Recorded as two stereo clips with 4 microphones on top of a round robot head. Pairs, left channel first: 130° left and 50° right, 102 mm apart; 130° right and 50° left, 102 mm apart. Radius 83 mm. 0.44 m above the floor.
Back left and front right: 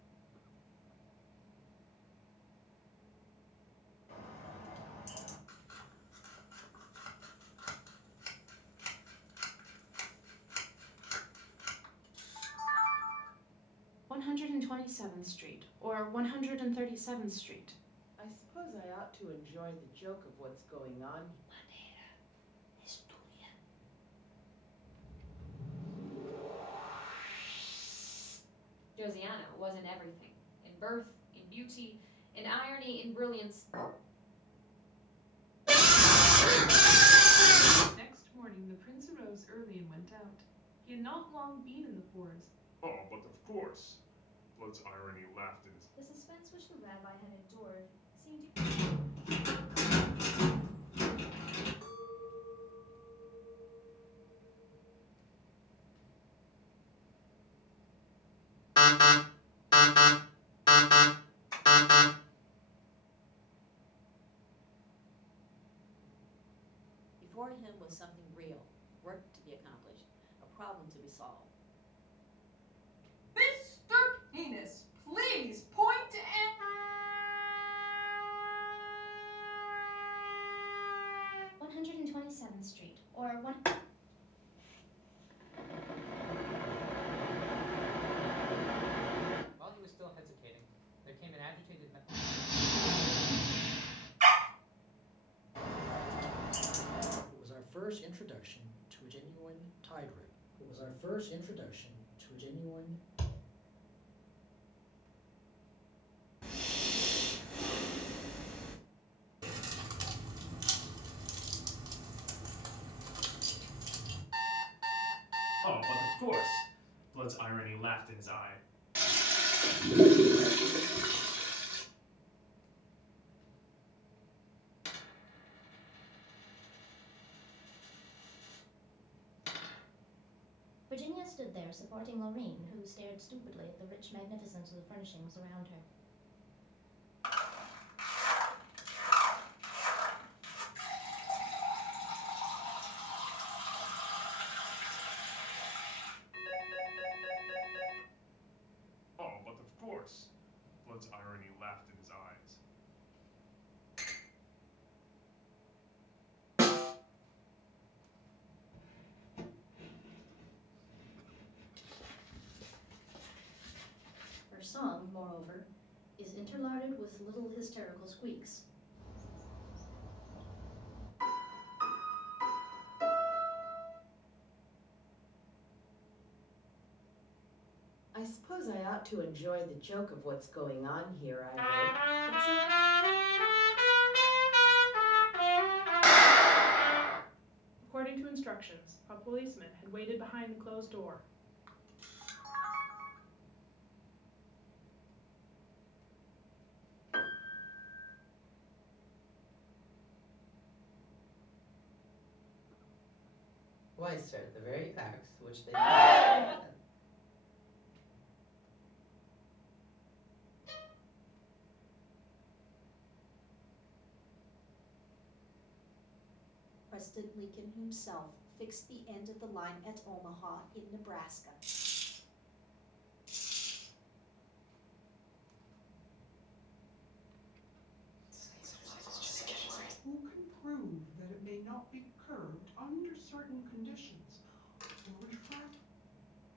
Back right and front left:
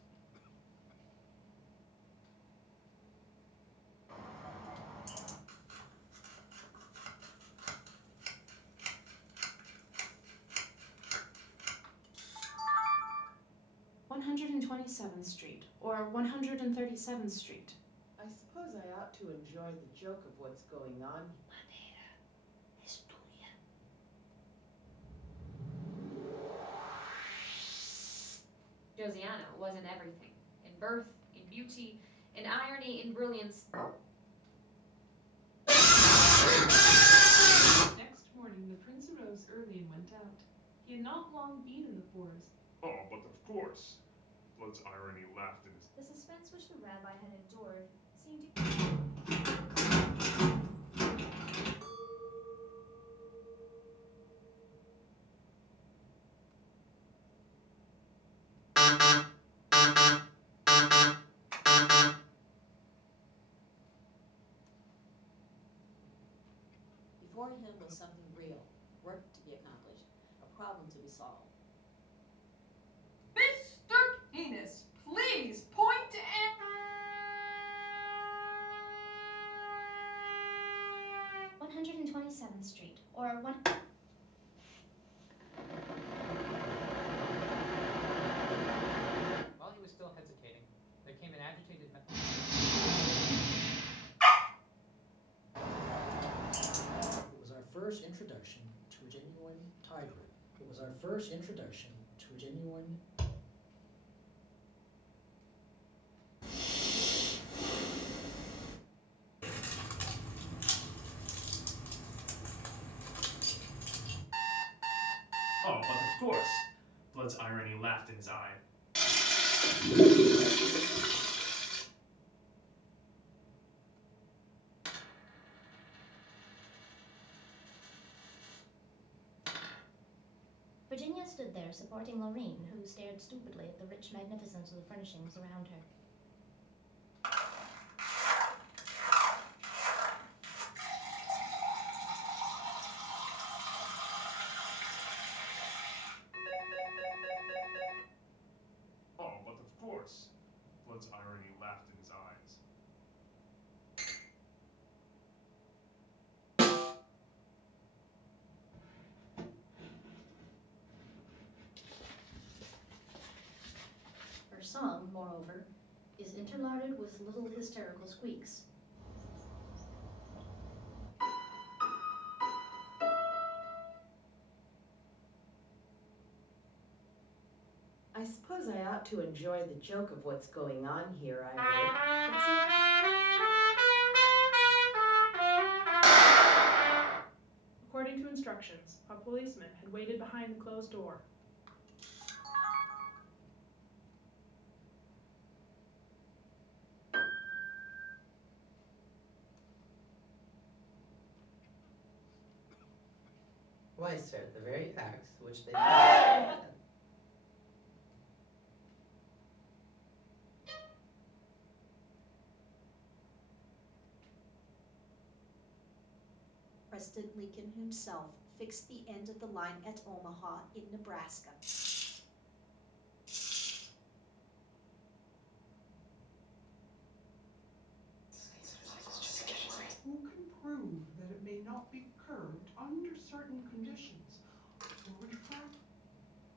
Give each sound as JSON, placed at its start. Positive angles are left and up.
{"t": 4.1, "sound": "a bird", "azimuth_deg": 145, "distance_m": 0.8}
{"t": 5.5, "sound": "scissors", "azimuth_deg": 65, "distance_m": 1.0}
{"t": 11.8, "sound": "a camera shutter", "azimuth_deg": 130, "distance_m": 2.0}
{"t": 14.1, "sound": "a woman speaking", "azimuth_deg": -110, "distance_m": 1.0}
{"t": 18.2, "sound": "a woman speaking", "azimuth_deg": 70, "distance_m": 1.4}
{"t": 21.5, "sound": "whispering", "azimuth_deg": 115, "distance_m": 2.0}
{"t": 24.8, "sound": "a whoosh", "azimuth_deg": 100, "distance_m": 1.4}
{"t": 29.0, "sound": "a woman speaking", "azimuth_deg": 125, "distance_m": 2.0}
{"t": 33.7, "sound": "a clink", "azimuth_deg": 155, "distance_m": 1.3}
{"t": 35.7, "sound": "a scream", "azimuth_deg": -120, "distance_m": 1.2}
{"t": 37.9, "sound": "a woman speaking", "azimuth_deg": 30, "distance_m": 1.5}
{"t": 42.8, "sound": "a man speaking", "azimuth_deg": 165, "distance_m": 1.1}
{"t": 46.0, "sound": "a woman speaking", "azimuth_deg": 110, "distance_m": 1.8}
{"t": 48.6, "sound": "a rattle", "azimuth_deg": 145, "distance_m": 1.5}
{"t": 51.8, "sound": "a clink", "azimuth_deg": 105, "distance_m": 1.6}
{"t": 58.8, "sound": "an alarm", "azimuth_deg": 130, "distance_m": 1.9}
{"t": 61.5, "sound": "tapping", "azimuth_deg": 115, "distance_m": 1.6}
{"t": 67.2, "sound": "a woman speaking", "azimuth_deg": -125, "distance_m": 0.9}
{"t": 73.4, "sound": "a shout", "azimuth_deg": -60, "distance_m": 1.3}
{"t": 76.6, "sound": "a trumpet", "azimuth_deg": 90, "distance_m": 1.3}
{"t": 81.6, "sound": "a woman speaking", "azimuth_deg": 140, "distance_m": 2.5}
{"t": 83.7, "sound": "boiling", "azimuth_deg": 155, "distance_m": 0.9}
{"t": 89.6, "sound": "a man speaking", "azimuth_deg": -90, "distance_m": 1.0}
{"t": 92.1, "sound": "an explosion", "azimuth_deg": 90, "distance_m": 1.6}
{"t": 94.2, "sound": "a dog barking", "azimuth_deg": -50, "distance_m": 0.6}
{"t": 95.5, "sound": "a bird", "azimuth_deg": 125, "distance_m": 2.5}
{"t": 97.3, "sound": "a man speaking", "azimuth_deg": -125, "distance_m": 0.9}
{"t": 100.6, "sound": "a man speaking", "azimuth_deg": 130, "distance_m": 2.0}
{"t": 103.2, "sound": "a thud", "azimuth_deg": 110, "distance_m": 2.5}
{"t": 106.4, "sound": "breathing", "azimuth_deg": -155, "distance_m": 1.0}
{"t": 109.4, "sound": "keys jangling", "azimuth_deg": -70, "distance_m": 0.8}
{"t": 114.3, "sound": "an alarm clock", "azimuth_deg": -10, "distance_m": 0.6}
{"t": 115.6, "sound": "a man speaking", "azimuth_deg": 135, "distance_m": 2.5}
{"t": 119.0, "sound": "a toilet flushing", "azimuth_deg": -65, "distance_m": 1.0}
{"t": 124.8, "sound": "a dropped coin", "azimuth_deg": 130, "distance_m": 2.0}
{"t": 130.9, "sound": "a woman speaking", "azimuth_deg": -25, "distance_m": 0.9}
{"t": 137.2, "sound": "a zipper", "azimuth_deg": 90, "distance_m": 1.0}
{"t": 140.8, "sound": "a running tap", "azimuth_deg": 105, "distance_m": 1.9}
{"t": 146.3, "sound": "a phone ringing", "azimuth_deg": 150, "distance_m": 1.9}
{"t": 149.2, "sound": "a man speaking", "azimuth_deg": -150, "distance_m": 0.9}
{"t": 154.0, "sound": "a clink", "azimuth_deg": 45, "distance_m": 1.2}
{"t": 156.6, "sound": "a snare drum", "azimuth_deg": 15, "distance_m": 0.6}
{"t": 158.7, "sound": "cutlery clinking", "azimuth_deg": 115, "distance_m": 2.5}
{"t": 161.8, "sound": "footsteps", "azimuth_deg": -120, "distance_m": 0.5}
{"t": 164.5, "sound": "a woman speaking", "azimuth_deg": 120, "distance_m": 2.5}
{"t": 168.9, "sound": "a bird", "azimuth_deg": 85, "distance_m": 1.0}
{"t": 171.2, "sound": "a piano", "azimuth_deg": -70, "distance_m": 1.5}
{"t": 178.1, "sound": "a woman speaking", "azimuth_deg": 165, "distance_m": 1.2}
{"t": 181.6, "sound": "a trumpet", "azimuth_deg": 115, "distance_m": 2.0}
{"t": 186.0, "sound": "a clap", "azimuth_deg": 65, "distance_m": 1.4}
{"t": 187.8, "sound": "a woman speaking", "azimuth_deg": -100, "distance_m": 1.1}
{"t": 191.7, "sound": "a camera shutter", "azimuth_deg": 25, "distance_m": 0.7}
{"t": 197.1, "sound": "a piano", "azimuth_deg": 70, "distance_m": 0.9}
{"t": 204.0, "sound": "a man speaking", "azimuth_deg": 105, "distance_m": 1.5}
{"t": 205.7, "sound": "a shout", "azimuth_deg": -165, "distance_m": 0.8}
{"t": 210.7, "sound": "a violin", "azimuth_deg": 120, "distance_m": 1.4}
{"t": 216.9, "sound": "a woman speaking", "azimuth_deg": 145, "distance_m": 1.2}
{"t": 221.6, "sound": "a dropped coin", "azimuth_deg": -70, "distance_m": 0.6}
{"t": 223.3, "sound": "a dropped coin", "azimuth_deg": 165, "distance_m": 1.5}
{"t": 228.3, "sound": "whispering", "azimuth_deg": 165, "distance_m": 1.6}
{"t": 230.0, "sound": "a woman speaking", "azimuth_deg": 125, "distance_m": 2.0}
{"t": 234.7, "sound": "a crack", "azimuth_deg": 95, "distance_m": 0.6}